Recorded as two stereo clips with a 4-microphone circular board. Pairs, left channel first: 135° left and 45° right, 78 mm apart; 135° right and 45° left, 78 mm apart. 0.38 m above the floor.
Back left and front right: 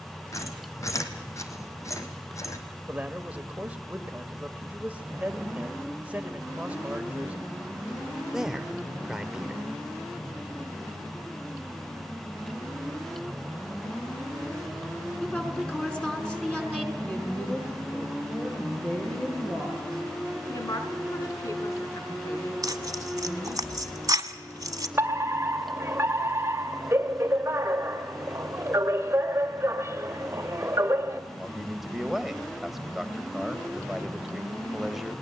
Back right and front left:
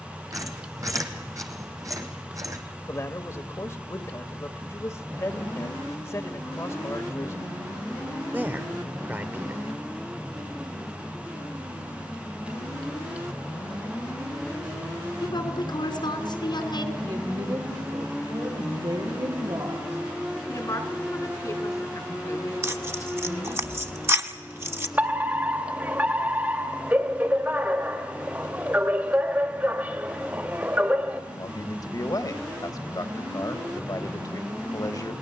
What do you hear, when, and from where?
0.3 s a squeak: 90° left, 2 m
2.9 s a man speaking: 105° right, 1.5 m
8.3 s a man speaking: 30° left, 0.8 m
15.2 s a woman speaking: 145° right, 4.5 m
17.0 s a woman speaking: 65° left, 8.5 m
20.5 s a woman speaking: straight behind, 3.5 m
22.6 s tearing paper: 10° right, 1.3 m
25.0 s a fire alarm: 5° right, 2.5 m
31.3 s a man speaking: 130° right, 1.6 m